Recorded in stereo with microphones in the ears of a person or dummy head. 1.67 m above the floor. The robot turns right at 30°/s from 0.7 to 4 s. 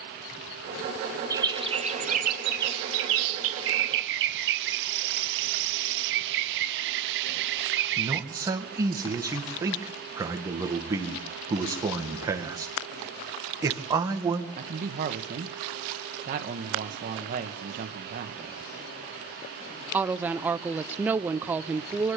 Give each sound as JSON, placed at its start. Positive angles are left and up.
{"t": 1.3, "sound": "a bird", "azimuth_deg": -160, "distance_m": 1.2}
{"t": 8.0, "sound": "a man speaking", "side_deg": -20, "distance_m": 2.0}
{"t": 14.6, "sound": "a man speaking", "side_deg": -55, "distance_m": 1.9}
{"t": 19.9, "sound": "a woman speaking", "side_deg": -20, "distance_m": 0.7}